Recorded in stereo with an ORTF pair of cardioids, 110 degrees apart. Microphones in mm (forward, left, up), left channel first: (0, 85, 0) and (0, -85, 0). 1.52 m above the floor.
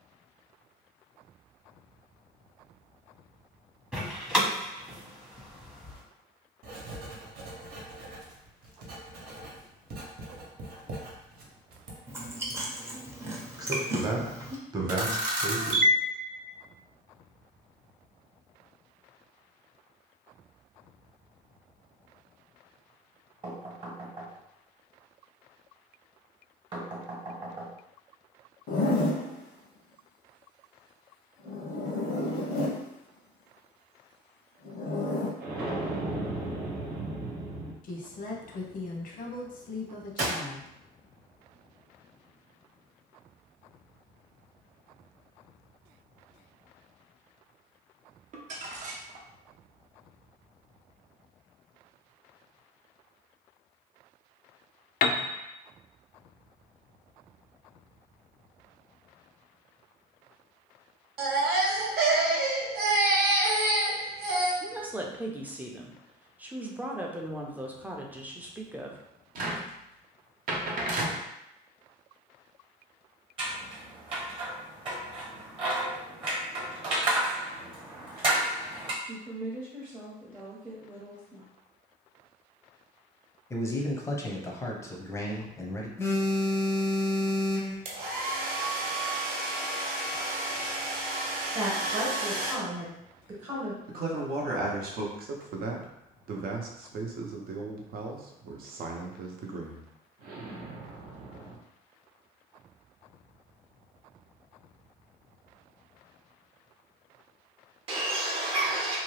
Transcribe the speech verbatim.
Dov'è? Dov'è? She slept with the untroubled sleep of a child. Let Peggy see them. She was brought up in one of those cottages you speak of. You permitted yourself a delicate little smile. It was even clutching at the hearts of Granny and Reddy. That frightful tongue had become The clever water adder spoke. Except for that, the vast spaces of the old palace were silent as the grave.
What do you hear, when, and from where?
3.9 s a door slam: 5° right, 0.9 m
6.6 s writing: 60° right, 1.0 m
12.1 s chewing: 15° right, 0.7 m
13.6 s a man speaking: 25° right, 1.0 m
14.9 s a camera shutter: 50° right, 1.0 m
23.4 s knocking: 30° right, 1.1 m
28.7 s a zipper: 65° left, 0.9 m
35.4 s an explosion: 70° right, 1.0 m
37.8 s a woman speaking: 55° left, 0.8 m
40.2 s a gunshot: 40° right, 1.0 m
48.3 s crumpling: 45° right, 0.7 m
55.0 s a piano: 60° left, 0.5 m
61.2 s a baby crying: 70° right, 1.0 m
64.6 s a woman speaking: 10° right, 0.6 m
69.3 s a cupboard door: 50° right, 0.9 m
73.4 s scissors: 30° right, 1.1 m
79.0 s a woman speaking: 10° right, 0.8 m
83.5 s a man speaking: 15° left, 0.7 m
86.0 s a phone buzzing: 15° left, 0.7 m
87.8 s a hair dryer: 60° right, 0.7 m
91.5 s a woman speaking: 40° right, 1.1 m
93.9 s a man speaking: 65° right, 1.0 m
95.2 s a man speaking: 60° right, 0.7 m
100.2 s an explosion: 65° right, 0.8 m
107.9 s a bird: 35° right, 0.8 m